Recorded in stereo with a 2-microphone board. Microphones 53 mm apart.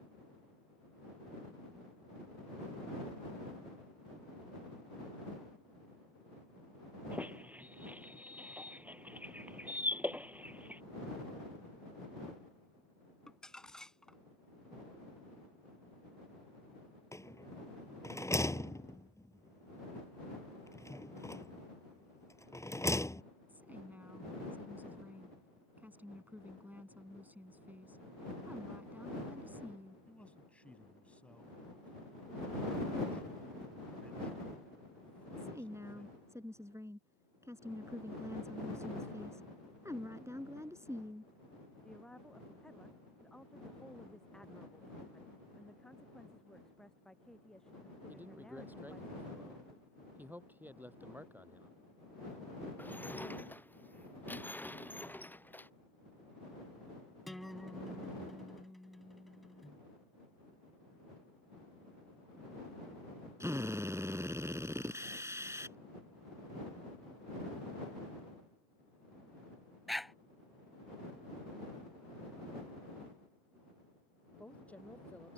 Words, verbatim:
Approving glance on Lucien's face. I'm right down there to see you. He wasn't cheating himself. Say now, said Missus Vrain, casting an approving glance on Lucien's face. I'm right down glad to see you. The arrival of the peddler had altered the whole of this admirable treatment, and the consequences were expressed by Katie as she concluded. He didn't regret striking him. He hoped he had left a mark on him. Both General Phillips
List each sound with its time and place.
7.1 s a squeak: 30° right (ahead or behind)
13.3 s crumpling: 15° left (ahead or behind)
17.1 s a rattle: 65° left (ahead or behind)
23.5 s a woman speaking: 35° right (ahead or behind)
30.1 s a man speaking: 25° left (ahead or behind)
35.4 s a woman speaking: 60° right (ahead or behind)
41.8 s a woman speaking: 15° left (ahead or behind)
48.1 s a man speaking: 30° right (ahead or behind)
52.8 s dishes clattering: 35° left (ahead or behind)
57.3 s a guitar: centre (ahead or behind)
63.4 s a drill: 55° right (ahead or behind)
69.9 s a dog barking: centre (ahead or behind)
74.4 s a woman speaking: 25° left (ahead or behind)